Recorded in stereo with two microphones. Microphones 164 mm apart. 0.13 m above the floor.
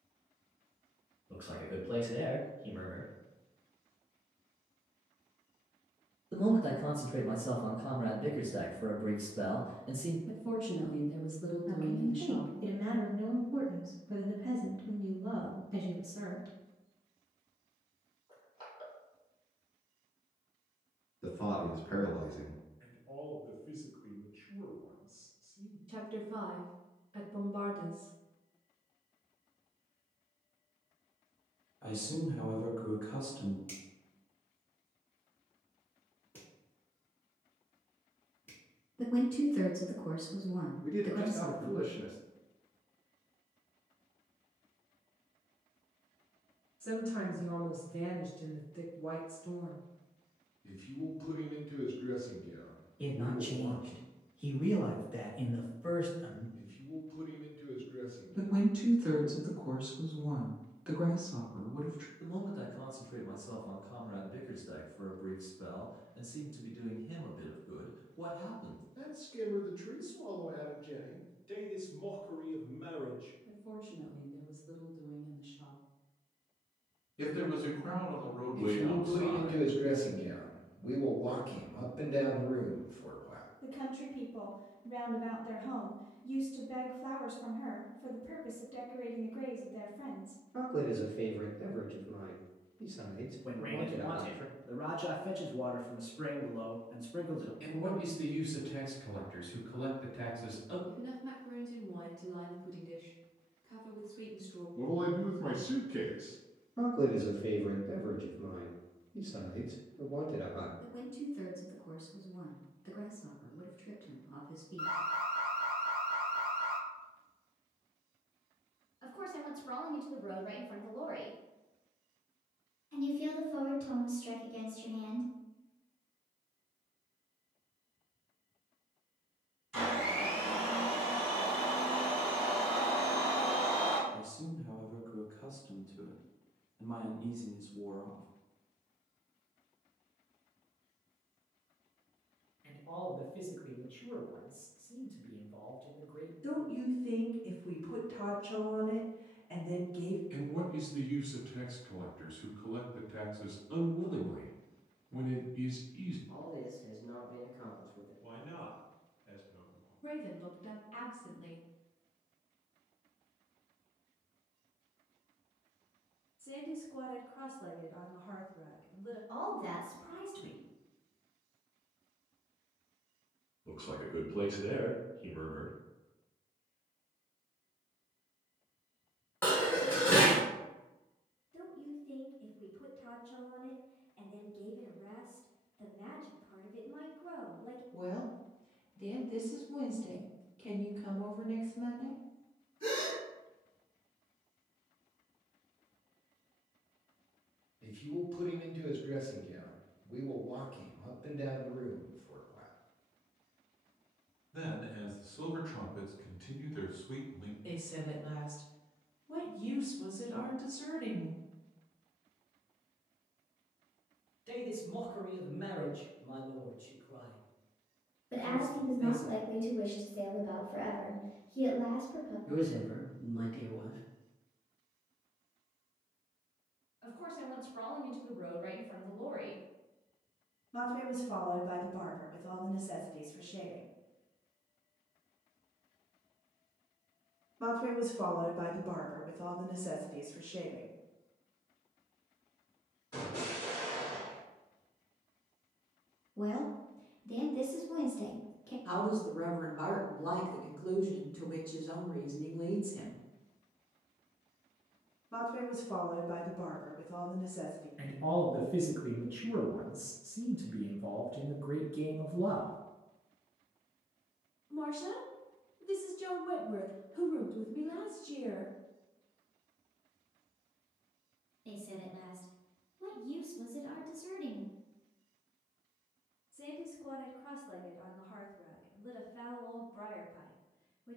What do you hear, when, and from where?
1.3 s a man speaking: 10° right (ahead or behind), 1.3 m
6.3 s a man speaking: 35° right (ahead or behind), 1.4 m
10.3 s a woman speaking: 5° right (ahead or behind), 1.8 m
11.7 s a woman speaking: 20° right (ahead or behind), 1.4 m
18.3 s crushing: 25° left (ahead or behind), 1.4 m
21.2 s a man speaking: 15° left (ahead or behind), 1.2 m
22.8 s a man speaking: 20° left (ahead or behind), 1.7 m
25.9 s a woman speaking: 35° right (ahead or behind), 1.9 m
31.8 s a man speaking: 15° left (ahead or behind), 1.6 m
33.7 s a finger snap: 15° left (ahead or behind), 1.4 m
39.0 s a woman speaking: 10° left (ahead or behind), 1.0 m
40.8 s a man speaking: 20° left (ahead or behind), 1.1 m
46.8 s a woman speaking: 5° left (ahead or behind), 1.3 m
50.6 s a man speaking: 15° left (ahead or behind), 1.5 m
53.0 s a man speaking: 5° right (ahead or behind), 1.3 m
56.5 s a man speaking: 10° right (ahead or behind), 1.4 m
58.3 s a woman speaking: 5° right (ahead or behind), 1.2 m
62.2 s a man speaking: 20° left (ahead or behind), 1.2 m
69.0 s a man speaking: 25° left (ahead or behind), 1.5 m
71.5 s a man speaking: 30° left (ahead or behind), 1.6 m
73.5 s a woman speaking: 20° left (ahead or behind), 1.6 m
77.2 s a man speaking: 25° left (ahead or behind), 1.8 m
78.5 s a man speaking: 25° left (ahead or behind), 1.7 m
83.6 s a woman speaking: 35° right (ahead or behind), 1.5 m
90.5 s a man speaking: 10° left (ahead or behind), 1.6 m
93.4 s a man speaking: centre (ahead or behind), 1.2 m
97.6 s a man speaking: 5° left (ahead or behind), 1.9 m
100.9 s a woman speaking: 25° right (ahead or behind), 1.4 m
104.8 s a man speaking: 10° right (ahead or behind), 1.9 m
106.8 s a man speaking: 20° left (ahead or behind), 1.4 m
110.8 s a woman speaking: 15° left (ahead or behind), 1.2 m
114.8 s an alarm: 35° left (ahead or behind), 1.6 m
119.0 s a woman speaking: 25° left (ahead or behind), 1.1 m
122.9 s a woman speaking: 15° left (ahead or behind), 1.8 m
129.7 s a blender: 5° right (ahead or behind), 1.6 m
134.1 s a man speaking: 20° left (ahead or behind), 1.0 m
142.6 s a man speaking: 10° left (ahead or behind), 1.9 m
146.4 s a woman speaking: 20° left (ahead or behind), 1.6 m
150.3 s a man speaking: centre (ahead or behind), 2.0 m
156.3 s a man speaking: 25° left (ahead or behind), 1.1 m
158.2 s a man speaking: 15° left (ahead or behind), 1.8 m
160.0 s a woman speaking: 45° left (ahead or behind), 1.5 m
166.4 s a woman speaking: 10° left (ahead or behind), 1.2 m
169.3 s a woman speaking: 25° right (ahead or behind), 1.5 m
173.7 s a man speaking: 20° left (ahead or behind), 1.3 m
179.4 s dishes clattering: 10° left (ahead or behind), 0.8 m
181.5 s a woman speaking: 30° left (ahead or behind), 1.5 m
187.9 s a woman speaking: 40° left (ahead or behind), 1.5 m
192.8 s a gasp: 30° left (ahead or behind), 1.8 m
197.8 s a man speaking: 10° left (ahead or behind), 1.7 m
204.5 s a man speaking: centre (ahead or behind), 1.4 m
207.6 s a woman speaking: 15° left (ahead or behind), 1.7 m
214.5 s a man speaking: 10° left (ahead or behind), 1.7 m
218.3 s a woman speaking: 15° left (ahead or behind), 1.6 m
222.5 s a man speaking: 10° left (ahead or behind), 2.0 m
227.0 s a woman speaking: 25° left (ahead or behind), 1.5 m
230.7 s a woman speaking: 35° left (ahead or behind), 1.8 m
237.6 s a woman speaking: 15° right (ahead or behind), 1.2 m
243.1 s an explosion: 25° left (ahead or behind), 1.4 m
246.4 s a woman speaking: 15° left (ahead or behind), 1.1 m
248.8 s a woman speaking: 5° left (ahead or behind), 1.4 m
255.3 s a woman speaking: 15° left (ahead or behind), 1.0 m
258.0 s a man speaking: 15° right (ahead or behind), 1.5 m
264.7 s a woman speaking: 15° left (ahead or behind), 1.1 m
271.6 s a woman speaking: 30° right (ahead or behind), 1.3 m
276.5 s a woman speaking: 15° left (ahead or behind), 1.4 m